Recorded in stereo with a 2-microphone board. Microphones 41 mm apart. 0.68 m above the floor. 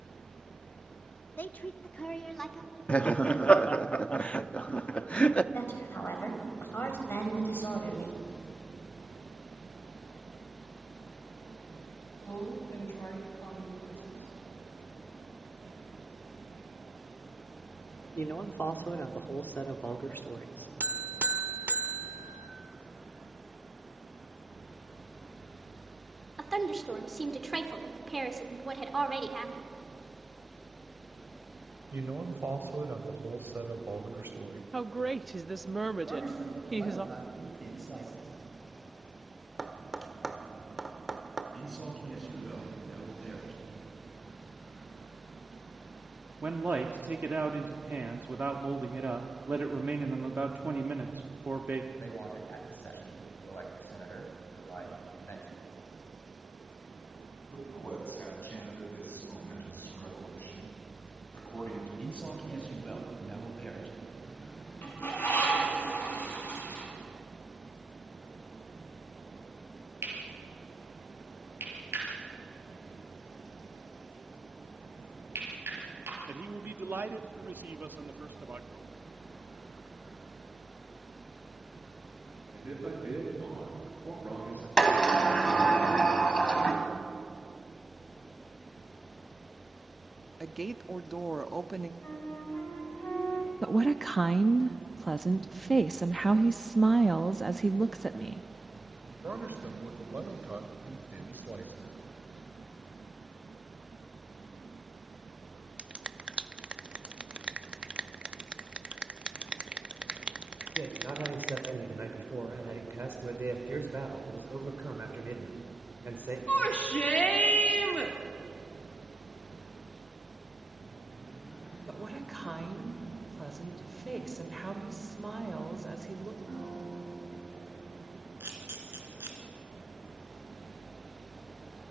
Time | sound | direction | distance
1.4 | a woman speaking | 55° left (ahead or behind) | 1.0 m
2.9 | laughter | 30° left (ahead or behind) | 0.8 m
5.5 | a woman speaking | 65° left (ahead or behind) | 4 m
12.2 | a woman speaking | 70° left (ahead or behind) | 5.5 m
18.1 | a man speaking | 55° left (ahead or behind) | 1.5 m
20.8 | a buzzer | 50° right (ahead or behind) | 1.0 m
26.4 | a woman speaking | centre (ahead or behind) | 2 m
31.9 | a man speaking | 80° right | 2.5 m
34.7 | a woman speaking | 5° left (ahead or behind) | 0.6 m
36.1 | a man speaking | centre (ahead or behind) | 3.5 m
39.6 | tapping | 10° right (ahead or behind) | 1.7 m
41.5 | a man speaking | 20° left (ahead or behind) | 8 m
46.4 | a man speaking | 50° right (ahead or behind) | 1.2 m
52.0 | a man speaking | 65° left (ahead or behind) | 3.5 m
57.5 | a man speaking | 65° left (ahead or behind) | 6.5 m
62.0 | a man speaking | 30° left (ahead or behind) | 4 m
64.8 | a bird | 60° left (ahead or behind) | 6.5 m
70.0 | cutlery clinking | 85° right | 7 m
76.3 | a man speaking | 45° right (ahead or behind) | 1.1 m
82.5 | a man speaking | 55° right (ahead or behind) | 8.5 m
84.8 | a sliding door | 20° left (ahead or behind) | 2.5 m
90.4 | a woman speaking | 5° left (ahead or behind) | 0.8 m
92.0 | a flute | 45° left (ahead or behind) | 3 m
93.6 | a woman speaking | 20° left (ahead or behind) | 0.6 m
99.2 | a man speaking | 45° right (ahead or behind) | 3 m
105.8 | a finger snap | 25° right (ahead or behind) | 0.6 m
110.7 | a man speaking | 70° right (ahead or behind) | 2.5 m
116.5 | a shout | 35° left (ahead or behind) | 2.0 m
121.9 | a woman speaking | 5° left (ahead or behind) | 2.5 m
126.5 | a guitar | 60° left (ahead or behind) | 8 m
128.4 | a camera shutter | 70° right (ahead or behind) | 3 m